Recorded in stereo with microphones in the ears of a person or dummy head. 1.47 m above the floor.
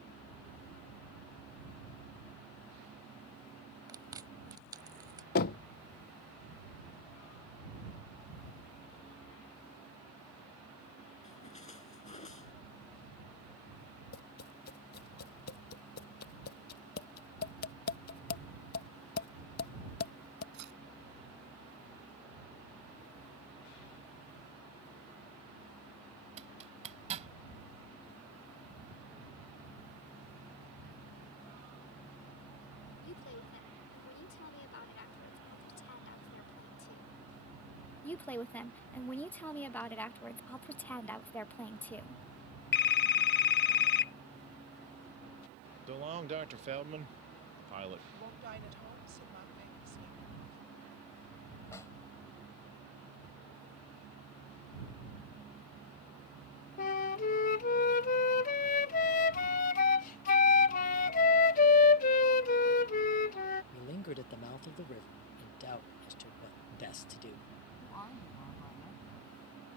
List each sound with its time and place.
3.9 s chewing: 25° right (ahead or behind)
5.3 s knocking: 55° left (ahead or behind)
11.2 s a splash: 35° left (ahead or behind)
14.1 s tapping: 55° left (ahead or behind)
20.5 s tearing paper: 65° right (ahead or behind)
26.4 s a zipper: 30° right (ahead or behind)
33.0 s a woman speaking: 70° left (ahead or behind)
38.0 s a woman speaking: 15° left (ahead or behind)
42.7 s a phone ringing: 55° left (ahead or behind)
45.9 s a man speaking: 30° right (ahead or behind)
48.1 s a woman speaking: 50° right (ahead or behind)
51.7 s a snare drum: 20° left (ahead or behind)
56.8 s a flute: 50° left (ahead or behind)
63.7 s a man speaking: 50° left (ahead or behind)
67.8 s a woman speaking: 15° left (ahead or behind)